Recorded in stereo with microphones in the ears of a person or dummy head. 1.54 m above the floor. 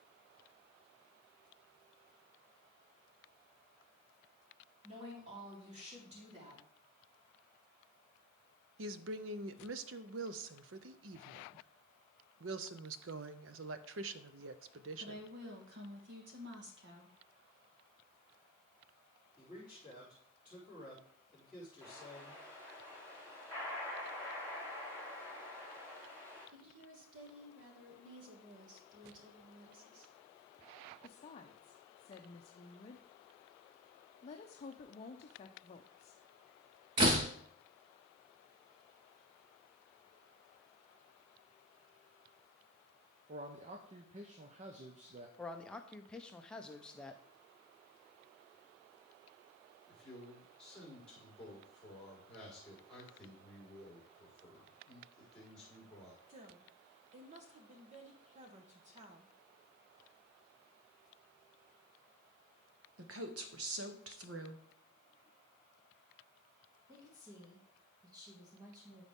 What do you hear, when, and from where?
4.8 s a woman speaking: 35° right (ahead or behind), 3 m
8.8 s a woman speaking: 70° right (ahead or behind), 0.6 m
15.0 s a woman speaking: 65° right (ahead or behind), 1.5 m
19.4 s a man speaking: 10° right (ahead or behind), 4 m
21.8 s an explosion: 20° right (ahead or behind), 3 m
26.5 s a woman speaking: 75° right (ahead or behind), 2 m
31.0 s a woman speaking: 35° left (ahead or behind), 0.7 m
37.0 s a door slam: 25° right (ahead or behind), 0.6 m
43.3 s a man speaking: 35° right (ahead or behind), 0.7 m
45.4 s a man speaking: 10° left (ahead or behind), 0.6 m
49.9 s a man speaking: 5° left (ahead or behind), 4 m
56.3 s a woman speaking: 35° right (ahead or behind), 1.1 m
63.0 s a woman speaking: 75° right (ahead or behind), 1.1 m
66.9 s a woman speaking: 20° right (ahead or behind), 2 m